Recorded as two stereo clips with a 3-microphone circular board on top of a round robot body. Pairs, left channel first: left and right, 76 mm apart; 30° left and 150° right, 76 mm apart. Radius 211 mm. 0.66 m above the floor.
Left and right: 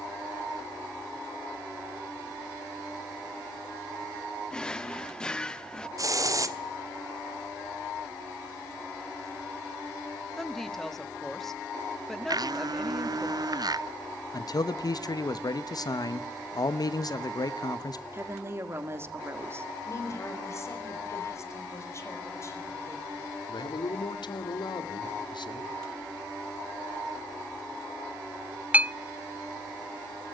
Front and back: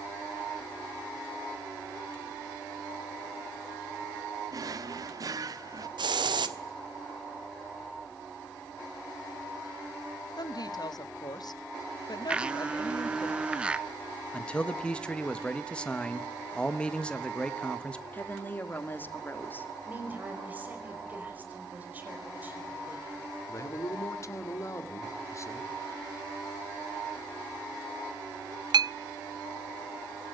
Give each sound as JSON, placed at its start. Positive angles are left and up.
{"t": 4.5, "sound": "a drawer", "azimuth_deg": 170, "distance_m": 1.1}
{"t": 6.0, "sound": "a hiss", "azimuth_deg": -135, "distance_m": 1.4}
{"t": 10.4, "sound": "a woman speaking", "azimuth_deg": 5, "distance_m": 1.5}
{"t": 12.3, "sound": "a blender", "azimuth_deg": -75, "distance_m": 0.6}
{"t": 14.3, "sound": "a man speaking", "azimuth_deg": 105, "distance_m": 1.2}
{"t": 18.1, "sound": "a woman speaking", "azimuth_deg": -35, "distance_m": 2.0}
{"t": 19.9, "sound": "a woman speaking", "azimuth_deg": 140, "distance_m": 5.5}
{"t": 23.5, "sound": "a man speaking", "azimuth_deg": 80, "distance_m": 2.0}
{"t": 28.7, "sound": "a clink", "azimuth_deg": -160, "distance_m": 0.5}